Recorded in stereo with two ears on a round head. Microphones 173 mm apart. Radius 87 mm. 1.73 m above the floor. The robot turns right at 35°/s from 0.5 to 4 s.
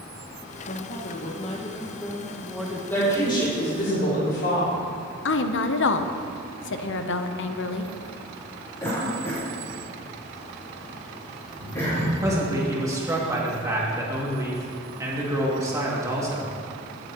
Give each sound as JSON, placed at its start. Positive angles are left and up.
{"t": 0.7, "sound": "a woman speaking", "azimuth_deg": 115, "distance_m": 1.7}
{"t": 2.9, "sound": "a woman speaking", "azimuth_deg": 10, "distance_m": 4.0}
{"t": 5.2, "sound": "a woman speaking", "side_deg": 70, "distance_m": 0.8}
{"t": 8.8, "sound": "a cough", "side_deg": 15, "distance_m": 3.5}
{"t": 12.2, "sound": "a man speaking", "side_deg": -15, "distance_m": 2.5}